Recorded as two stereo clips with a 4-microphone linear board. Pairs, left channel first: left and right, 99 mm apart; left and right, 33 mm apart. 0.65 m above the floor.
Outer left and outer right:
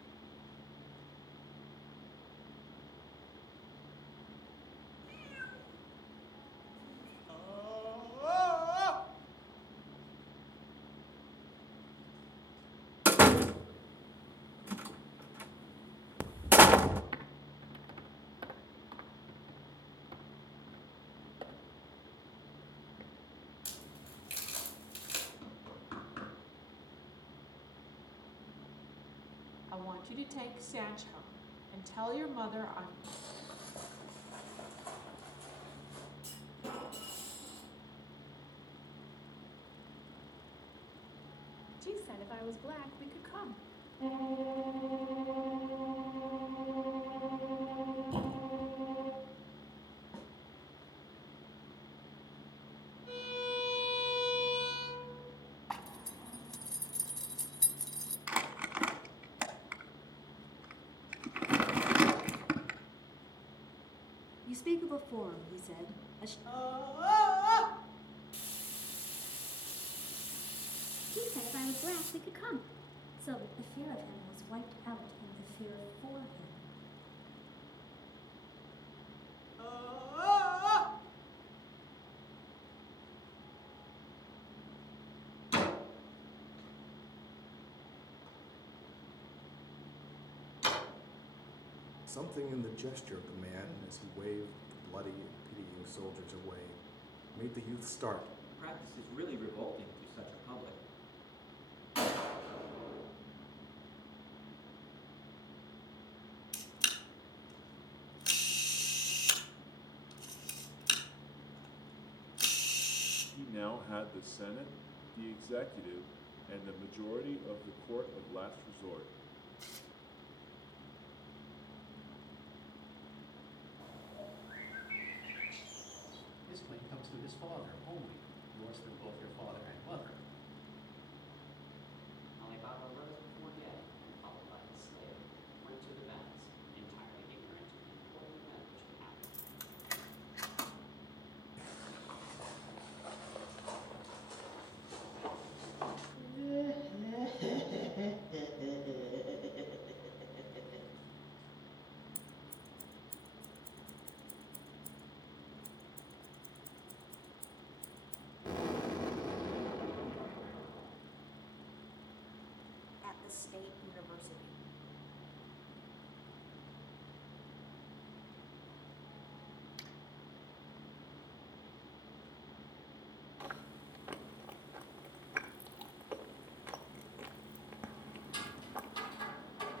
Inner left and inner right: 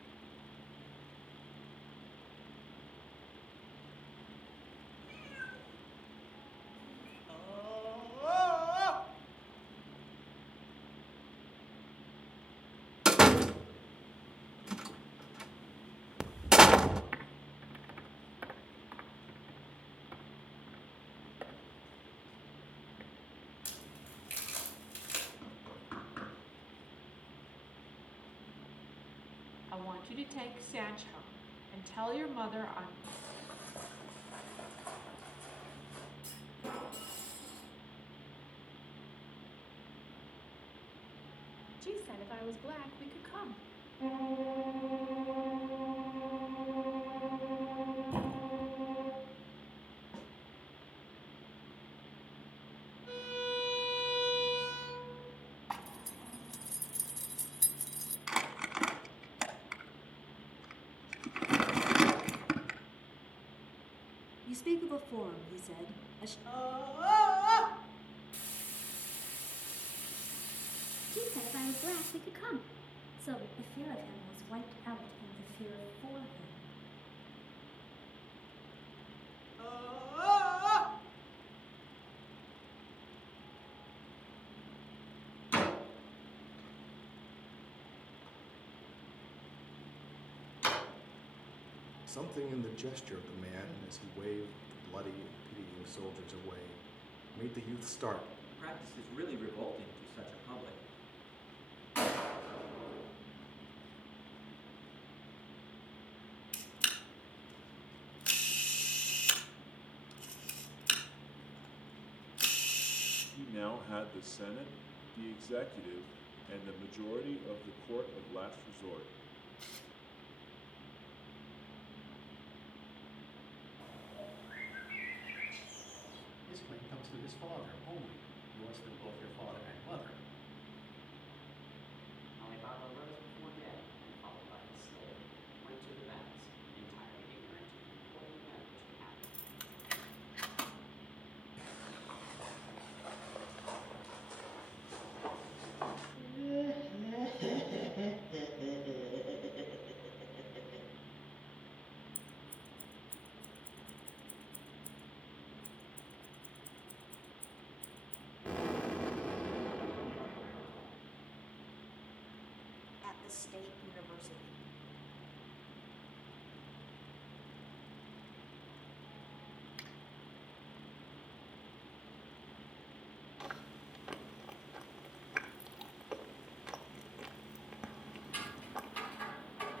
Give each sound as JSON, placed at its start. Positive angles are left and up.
{"t": 5.0, "sound": "a cat meowing", "side_deg": 0, "distance_m": 2.0}
{"t": 7.3, "sound": "a scream", "side_deg": 40, "distance_m": 2.0}
{"t": 13.1, "sound": "a door slam", "side_deg": -20, "distance_m": 0.5}
{"t": 17.1, "sound": "typing on a keyboard", "side_deg": -60, "distance_m": 0.7}
{"t": 23.6, "sound": "a crack", "side_deg": 75, "distance_m": 3.5}
{"t": 25.4, "sound": "knocking", "side_deg": 80, "distance_m": 4.5}
{"t": 29.7, "sound": "a woman speaking", "side_deg": -35, "distance_m": 1.5}
{"t": 33.0, "sound": "footsteps", "side_deg": 60, "distance_m": 1.1}
{"t": 36.2, "sound": "a clunk", "side_deg": 75, "distance_m": 5.5}
{"t": 41.8, "sound": "a woman speaking", "side_deg": 30, "distance_m": 1.1}
{"t": 44.0, "sound": "a violin", "side_deg": 40, "distance_m": 5.5}
{"t": 48.1, "sound": "a thud", "side_deg": -65, "distance_m": 1.1}
{"t": 50.1, "sound": "a snare drum", "side_deg": 30, "distance_m": 1.5}
{"t": 53.1, "sound": "a violin", "side_deg": 75, "distance_m": 4.0}
{"t": 55.7, "sound": "a zipper", "side_deg": 5, "distance_m": 0.6}
{"t": 58.3, "sound": "crumpling", "side_deg": -15, "distance_m": 1.0}
{"t": 64.5, "sound": "a woman speaking", "side_deg": 5, "distance_m": 1.0}
{"t": 66.5, "sound": "a scream", "side_deg": 40, "distance_m": 3.0}
{"t": 68.3, "sound": "frying", "side_deg": 70, "distance_m": 1.5}
{"t": 71.1, "sound": "a woman speaking", "side_deg": 10, "distance_m": 1.4}
{"t": 73.6, "sound": "a woman speaking", "side_deg": 50, "distance_m": 4.5}
{"t": 79.6, "sound": "a scream", "side_deg": 30, "distance_m": 2.0}
{"t": 85.5, "sound": "a door slam", "side_deg": 75, "distance_m": 3.5}
{"t": 92.1, "sound": "a man speaking", "side_deg": -25, "distance_m": 1.2}
{"t": 98.5, "sound": "a man speaking", "side_deg": 15, "distance_m": 4.5}
{"t": 102.0, "sound": "a gunshot", "side_deg": 85, "distance_m": 4.0}
{"t": 106.5, "sound": "a camera shutter", "side_deg": 45, "distance_m": 1.7}
{"t": 113.3, "sound": "a man speaking", "side_deg": 15, "distance_m": 0.8}
{"t": 119.6, "sound": "tearing paper", "side_deg": 30, "distance_m": 1.5}
{"t": 123.8, "sound": "a bird", "side_deg": 70, "distance_m": 2.0}
{"t": 126.5, "sound": "a man speaking", "side_deg": 50, "distance_m": 3.0}
{"t": 132.4, "sound": "a man speaking", "side_deg": 80, "distance_m": 5.0}
{"t": 139.2, "sound": "keys jangling", "side_deg": 30, "distance_m": 0.8}
{"t": 141.6, "sound": "footsteps", "side_deg": 30, "distance_m": 2.5}
{"t": 146.2, "sound": "laughter", "side_deg": 35, "distance_m": 3.5}
{"t": 152.2, "sound": "scissors", "side_deg": -70, "distance_m": 0.5}
{"t": 158.4, "sound": "an explosion", "side_deg": 45, "distance_m": 1.3}
{"t": 163.0, "sound": "a woman speaking", "side_deg": 20, "distance_m": 1.2}
{"t": 169.8, "sound": "a finger snap", "side_deg": -45, "distance_m": 2.5}
{"t": 173.4, "sound": "chewing", "side_deg": -20, "distance_m": 0.6}
{"t": 178.3, "sound": "scissors", "side_deg": 50, "distance_m": 3.5}